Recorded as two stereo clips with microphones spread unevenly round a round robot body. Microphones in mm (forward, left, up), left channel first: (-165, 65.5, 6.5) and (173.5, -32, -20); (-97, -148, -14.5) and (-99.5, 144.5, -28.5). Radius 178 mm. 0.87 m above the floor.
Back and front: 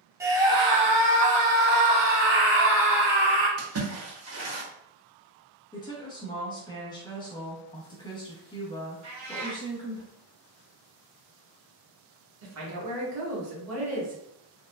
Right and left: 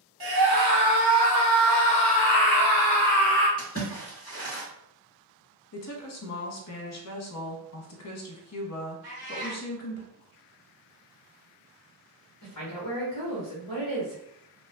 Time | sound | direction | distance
0.2 | a scream | 60° left | 0.8 m
3.6 | a splash | 30° right | 1.0 m
5.7 | a woman speaking | 115° right | 0.7 m
9.0 | a cat meowing | 30° left | 1.4 m
12.4 | a woman speaking | 55° right | 0.9 m